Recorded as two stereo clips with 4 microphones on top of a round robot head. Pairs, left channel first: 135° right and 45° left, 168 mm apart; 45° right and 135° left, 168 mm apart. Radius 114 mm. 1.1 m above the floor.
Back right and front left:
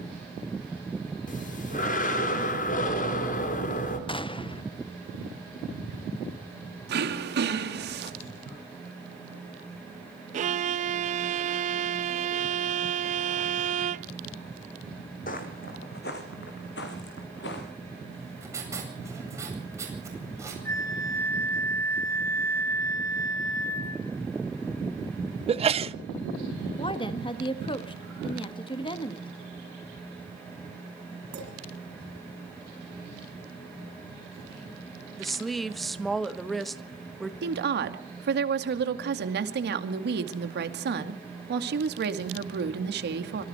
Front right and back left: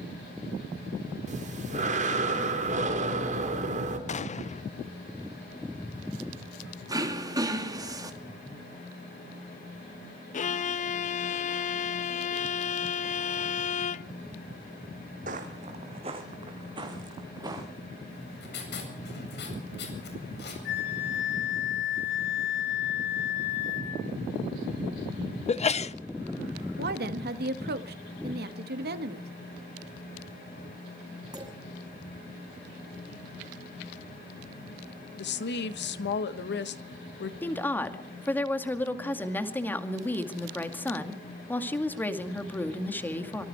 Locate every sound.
1.3 s breathing: 175° right, 4 m
4.1 s a gunshot: 80° right, 1.1 m
6.9 s throat clearing: 65° left, 3 m
10.3 s a violin: straight ahead, 0.6 m
15.3 s footsteps: straight behind, 2.5 m; by 17.6 s 155° right, 5 m
18.1 s writing: 25° right, 8 m
20.6 s a flute: 60° right, 3.5 m
25.5 s a sneeze: straight ahead, 0.9 m
26.8 s a woman speaking: 165° left, 1.5 m
31.3 s a clink: 65° left, 7.5 m
35.2 s a woman speaking: 45° right, 1.6 m
37.4 s a woman speaking: 35° left, 2.5 m